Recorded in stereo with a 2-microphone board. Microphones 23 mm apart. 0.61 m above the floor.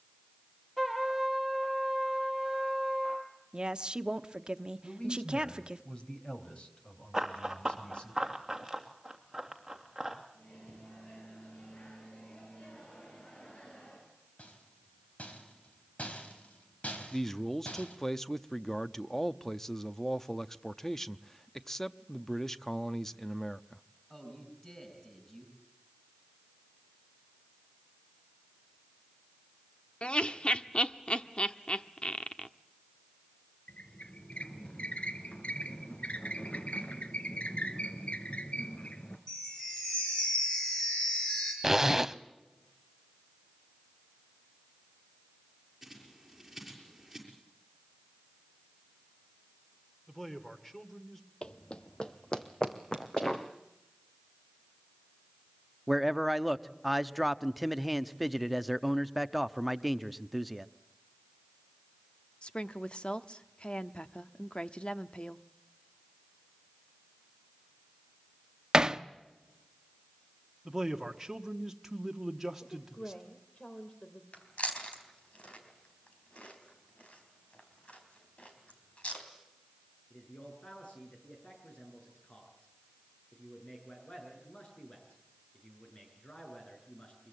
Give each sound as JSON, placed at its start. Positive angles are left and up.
{"t": 0.8, "sound": "a trumpet", "side_deg": 15, "distance_m": 3.0}
{"t": 3.5, "sound": "a woman speaking", "side_deg": -40, "distance_m": 1.0}
{"t": 4.8, "sound": "a man speaking", "side_deg": 45, "distance_m": 3.5}
{"t": 7.1, "sound": "running footsteps", "side_deg": -15, "distance_m": 2.5}
{"t": 10.3, "sound": "a microwave", "side_deg": 65, "distance_m": 8.0}
{"t": 14.4, "sound": "a rattle", "side_deg": 80, "distance_m": 3.5}
{"t": 17.1, "sound": "a man speaking", "side_deg": 20, "distance_m": 0.6}
{"t": 24.1, "sound": "a man speaking", "side_deg": 20, "distance_m": 7.0}
{"t": 30.0, "sound": "laughter", "side_deg": 50, "distance_m": 1.0}
{"t": 33.7, "sound": "a squeak", "side_deg": 65, "distance_m": 2.0}
{"t": 39.3, "sound": "a chime", "side_deg": 35, "distance_m": 4.5}
{"t": 41.6, "sound": "a zipper", "side_deg": -15, "distance_m": 0.6}
{"t": 45.8, "sound": "a bird", "side_deg": 0, "distance_m": 6.5}
{"t": 50.1, "sound": "a man speaking", "side_deg": 10, "distance_m": 2.5}
{"t": 51.4, "sound": "running footsteps", "side_deg": 45, "distance_m": 0.8}
{"t": 55.9, "sound": "a man speaking", "side_deg": 0, "distance_m": 0.7}
{"t": 62.4, "sound": "a woman speaking", "side_deg": 50, "distance_m": 0.9}
{"t": 68.7, "sound": "hammering", "side_deg": -30, "distance_m": 0.7}
{"t": 70.7, "sound": "a man speaking", "side_deg": -15, "distance_m": 1.3}
{"t": 72.6, "sound": "a woman speaking", "side_deg": 50, "distance_m": 2.0}
{"t": 74.3, "sound": "chewing", "side_deg": 65, "distance_m": 3.5}
{"t": 80.1, "sound": "a man speaking", "side_deg": 55, "distance_m": 8.0}